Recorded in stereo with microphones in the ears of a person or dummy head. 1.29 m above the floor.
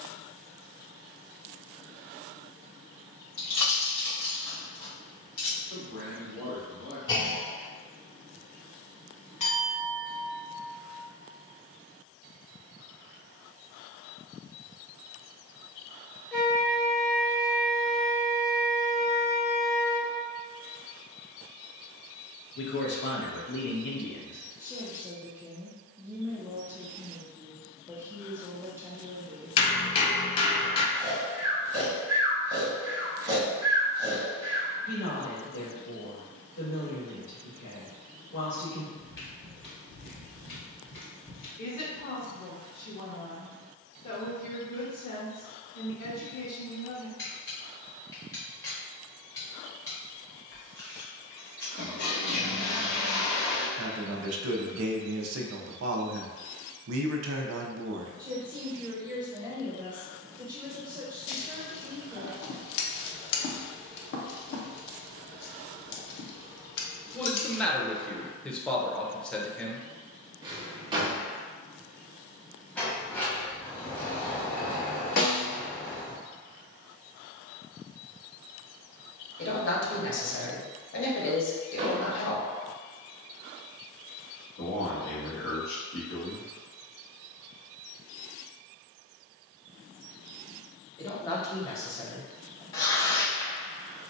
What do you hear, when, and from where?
3.4 s a pop: 50° left (ahead or behind), 1.3 m
5.7 s a man speaking: 80° left, 2.0 m
7.1 s a clunk: 25° left (ahead or behind), 0.7 m
9.4 s a clink: 35° left (ahead or behind), 1.1 m
16.3 s a flute: 5° left (ahead or behind), 1.0 m
22.6 s a man speaking: 55° left (ahead or behind), 0.7 m
24.6 s a woman speaking: 10° right (ahead or behind), 0.7 m
29.6 s hammering: 35° left (ahead or behind), 0.6 m
31.0 s snoring: 20° right (ahead or behind), 0.8 m
34.9 s a woman speaking: 55° left (ahead or behind), 2.0 m
39.0 s footsteps: 5° left (ahead or behind), 1.3 m; by 41.5 s 45° left (ahead or behind), 2 m
41.6 s a woman speaking: 45° left (ahead or behind), 1.3 m
47.2 s a camera shutter: 20° left (ahead or behind), 1.1 m
51.8 s a toilet flushing: 50° left (ahead or behind), 1.7 m
53.8 s a man speaking: 85° right, 0.6 m
58.2 s a woman speaking: 20° right (ahead or behind), 0.9 m
61.3 s scissors: 65° left (ahead or behind), 0.7 m
67.1 s a man speaking: 10° left (ahead or behind), 0.7 m
70.4 s a drawer: 25° right (ahead or behind), 0.7 m
72.8 s a sliding door: 10° left (ahead or behind), 0.7 m
75.2 s a snare drum: 65° left (ahead or behind), 1.6 m
79.4 s a man speaking: 65° left (ahead or behind), 1.3 m
81.8 s an explosion: 40° right (ahead or behind), 0.7 m
84.6 s a man speaking: 65° left (ahead or behind), 1.7 m
91.0 s a man speaking: 20° left (ahead or behind), 0.9 m
92.7 s tearing paper: 20° left (ahead or behind), 0.6 m